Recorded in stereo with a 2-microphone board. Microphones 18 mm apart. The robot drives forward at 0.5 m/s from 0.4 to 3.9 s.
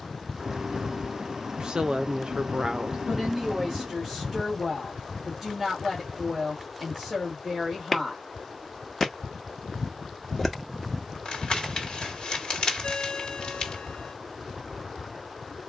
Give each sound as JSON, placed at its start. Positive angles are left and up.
{"t": 1.6, "sound": "a woman speaking", "side_deg": -50, "distance_m": 0.9}
{"t": 3.1, "sound": "a woman speaking", "side_deg": -10, "distance_m": 1.4}
{"t": 7.9, "sound": "a clap", "side_deg": 10, "distance_m": 1.0}
{"t": 11.2, "sound": "crumpling", "side_deg": 45, "distance_m": 1.5}
{"t": 12.8, "sound": "a ringtone", "side_deg": 80, "distance_m": 0.7}